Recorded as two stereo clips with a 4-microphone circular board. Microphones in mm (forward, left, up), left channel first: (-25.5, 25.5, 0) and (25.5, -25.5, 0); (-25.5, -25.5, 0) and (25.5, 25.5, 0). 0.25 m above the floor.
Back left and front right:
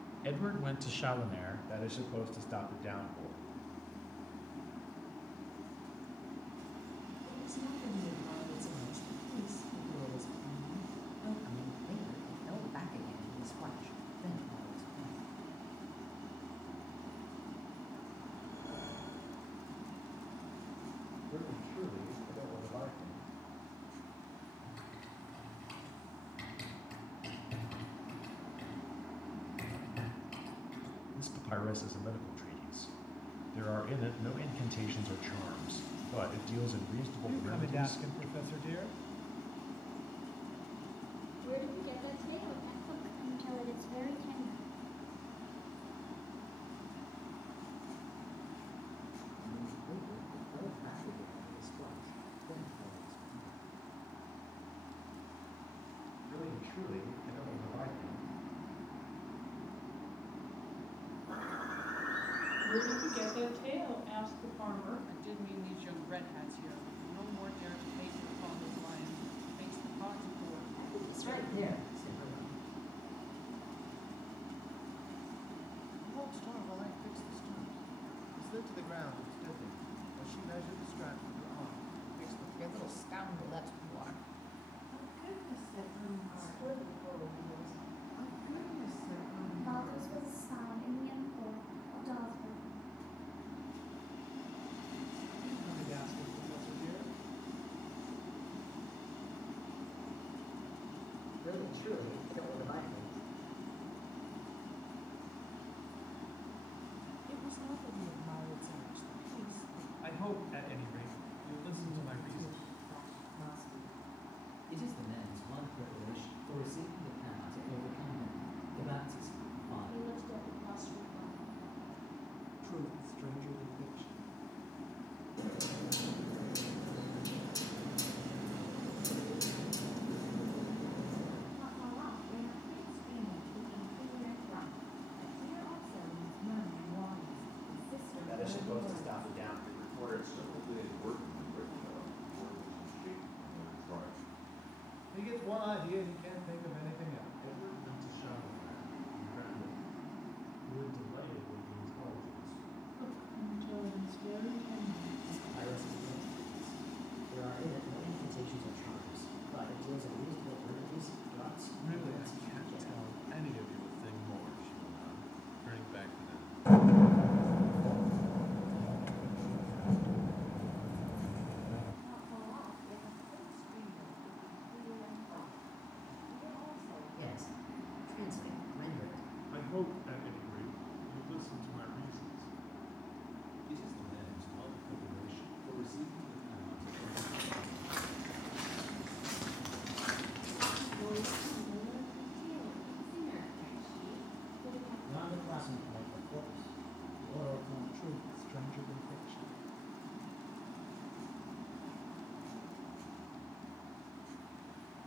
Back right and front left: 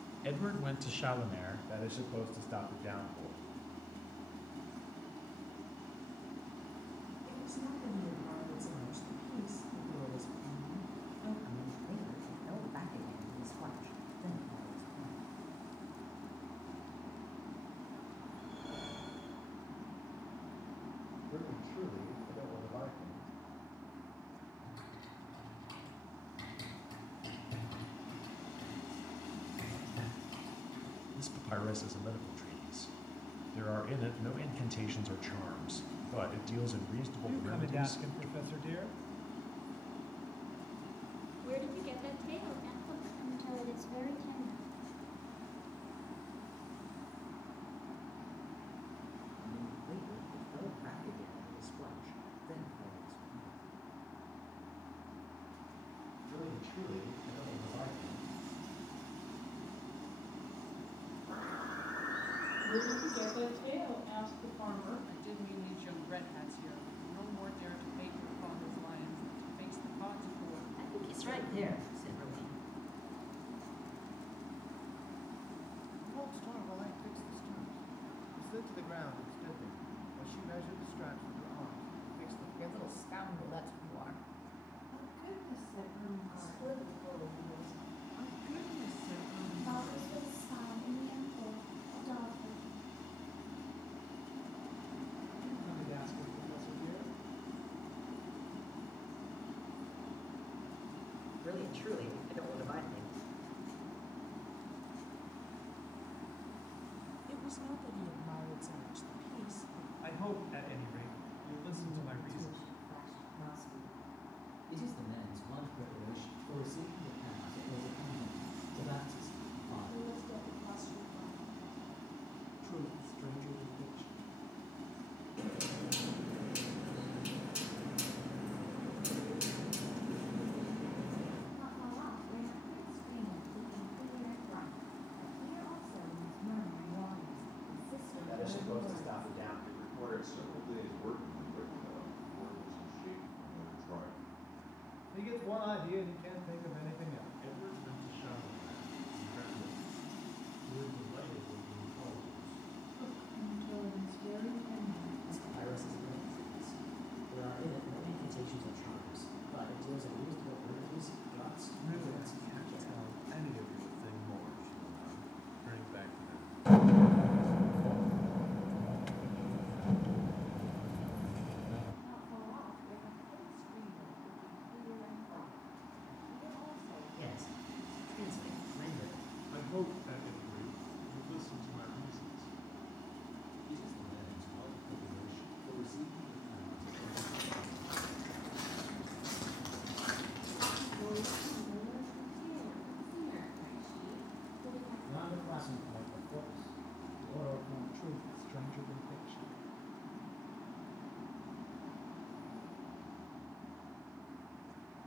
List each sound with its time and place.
0.2 s a man speaking: 160° left, 0.9 m; by 1.6 s 20° left, 1.0 m
1.7 s a man speaking: 70° left, 1.0 m
7.3 s a woman speaking: 175° right, 3.5 m
11.4 s a man speaking: 40° left, 2.0 m
18.4 s a whoosh: 135° left, 0.8 m
21.3 s a man speaking: 100° right, 7 m
24.6 s typing on a keyboard: 145° right, 5.5 m
31.2 s a man speaking: 160° left, 1.2 m
37.3 s a man speaking: 95° left, 1.2 m
41.4 s a woman speaking: 120° left, 2.5 m
42.8 s a woman speaking: 110° right, 1.7 m
49.4 s a man speaking: 140° left, 3 m
56.3 s a man speaking: 155° right, 4.5 m
61.3 s a bird: 120° right, 8 m
62.6 s a woman speaking: 130° right, 5 m
65.1 s a woman speaking: 95° right, 1.3 m
70.8 s a woman speaking: 130° left, 2.5 m
76.0 s a man speaking: 170° right, 1.3 m
82.6 s a woman speaking: 135° right, 1.6 m
84.9 s a woman speaking: 130° right, 6 m
86.3 s a woman speaking: 105° right, 6 m
88.2 s a woman speaking: 130° left, 3 m
89.6 s a woman speaking: 120° right, 4.5 m
95.4 s a man speaking: 125° right, 4 m
101.4 s a man speaking: 140° left, 3.5 m
107.3 s a woman speaking: 30° right, 1.1 m
110.0 s a man speaking: 175° right, 1.8 m
111.5 s a woman speaking: 100° right, 5.5 m
114.7 s a man speaking: 110° right, 6.5 m
119.9 s a woman speaking: 120° right, 6.5 m
122.6 s a woman speaking: 95° right, 2.5 m
125.4 s knocking: 120° left, 2.5 m
131.5 s a woman speaking: 115° right, 5 m
138.3 s a man speaking: 140° right, 6 m
139.6 s a man speaking: 110° right, 8 m
145.1 s a man speaking: 115° right, 1.4 m
147.4 s a man speaking: 165° left, 3 m
152.9 s a woman speaking: 80° right, 3.5 m
155.3 s a man speaking: 110° right, 7 m
161.8 s a man speaking: 60° left, 1.3 m
166.7 s a door slam: 140° left, 0.7 m
172.0 s a woman speaking: 125° right, 8.5 m
177.2 s a man speaking: straight behind, 3.5 m
179.5 s a man speaking: 160° right, 3 m
183.7 s a man speaking: 115° right, 7.5 m
186.8 s footsteps: 100° right, 2.5 m; by 191.6 s 155° right, 3 m
190.8 s a woman speaking: 135° right, 6.5 m
195.1 s a man speaking: 95° right, 5.5 m
197.9 s a woman speaking: 175° right, 1.6 m